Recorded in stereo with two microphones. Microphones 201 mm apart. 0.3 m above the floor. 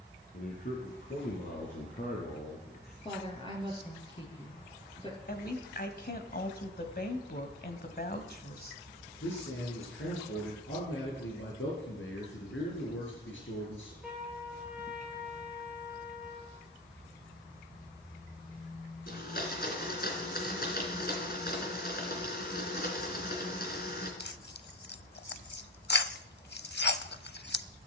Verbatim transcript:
I mean, if you're fulfilling vows in Carnival, Father, I must not keep you, but at least I can alter the bank book and the vouchers. This sand is transported automatically by belt conveyor to the rear of the works to be stored in.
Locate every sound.
0.3 s a man speaking: 50° left (ahead or behind), 3.5 m
3.0 s a woman speaking: 25° left (ahead or behind), 4.5 m
5.3 s a woman speaking: 50° left (ahead or behind), 1.7 m
9.2 s a man speaking: 75° left (ahead or behind), 5.5 m
14.0 s a trumpet: 5° right (ahead or behind), 4.5 m
19.1 s a blender: 50° left (ahead or behind), 3 m
24.2 s tearing paper: 60° left (ahead or behind), 0.5 m